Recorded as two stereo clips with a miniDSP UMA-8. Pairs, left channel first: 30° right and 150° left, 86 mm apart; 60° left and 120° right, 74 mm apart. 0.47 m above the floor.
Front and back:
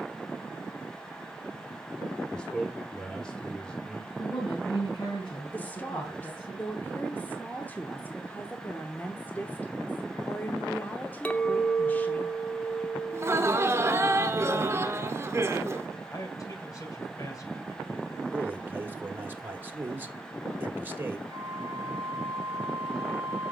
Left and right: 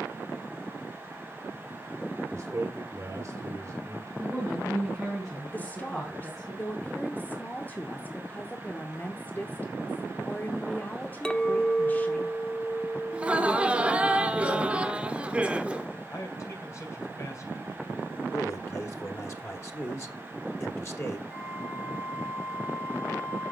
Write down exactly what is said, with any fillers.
The woman whom the Carringtons The stars, though appearing small to us because of their immense distance, are in reality great and shiny. I have taken such a fancy. Really plays for a nice quiet snooze, empty state.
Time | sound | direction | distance
2.3 | a man speaking | 105° right | 1.7 m
4.2 | a woman speaking | 35° right | 3.5 m
5.5 | a woman speaking | 20° left | 0.9 m
11.2 | a clink | 5° left | 0.7 m
13.1 | laughter | 175° left | 1.5 m
16.1 | a man speaking | 15° left | 3 m
18.3 | a man speaking | 90° left | 1.7 m
21.3 | a flute | 15° right | 5.5 m